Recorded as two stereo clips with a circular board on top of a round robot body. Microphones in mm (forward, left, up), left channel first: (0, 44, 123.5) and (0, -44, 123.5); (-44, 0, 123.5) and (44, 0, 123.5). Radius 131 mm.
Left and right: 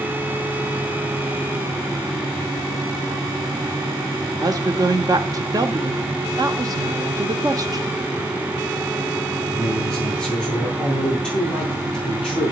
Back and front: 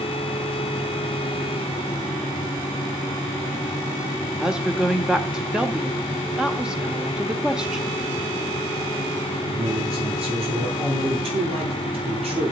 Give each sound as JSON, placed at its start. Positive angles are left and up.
{"t": 4.4, "sound": "a woman speaking", "azimuth_deg": -80, "distance_m": 1.5}
{"t": 9.5, "sound": "a man speaking", "azimuth_deg": 5, "distance_m": 10.0}